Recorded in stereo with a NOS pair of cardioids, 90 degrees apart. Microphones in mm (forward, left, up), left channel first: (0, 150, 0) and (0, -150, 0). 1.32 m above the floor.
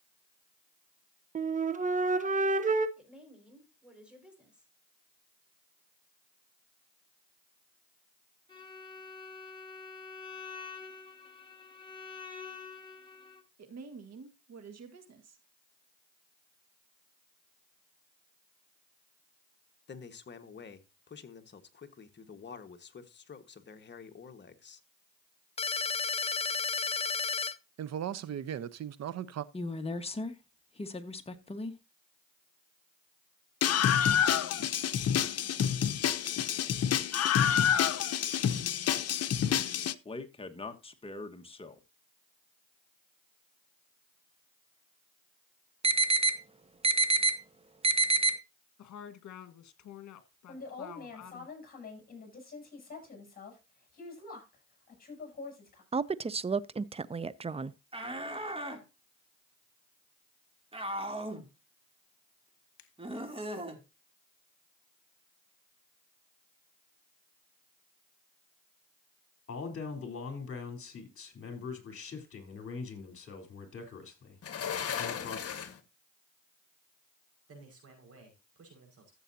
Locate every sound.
1.4 s a flute: 25° right, 0.9 m
3.0 s a woman speaking: 5° right, 5 m
8.5 s a violin: 15° left, 1.7 m
13.6 s a woman speaking: 55° right, 1.8 m
19.9 s a man speaking: 35° left, 1.4 m
25.6 s a ringtone: 20° left, 0.5 m
27.8 s a man speaking: 60° right, 0.9 m
29.5 s a woman speaking: 20° left, 1.4 m
33.6 s a scream: 55° left, 0.9 m
40.0 s a man speaking: 20° left, 1.4 m
45.8 s an alarm: 20° right, 0.9 m
48.8 s a woman speaking: 65° left, 1.6 m
50.5 s a woman speaking: 30° left, 8 m
55.9 s a woman speaking: 20° right, 0.5 m
57.9 s a shout: 20° right, 2.5 m
62.8 s a finger snap: 65° left, 1.5 m
69.5 s a man speaking: 45° left, 3.5 m
74.4 s a sliding door: 50° left, 1.5 m
77.5 s a man speaking: 50° right, 5.5 m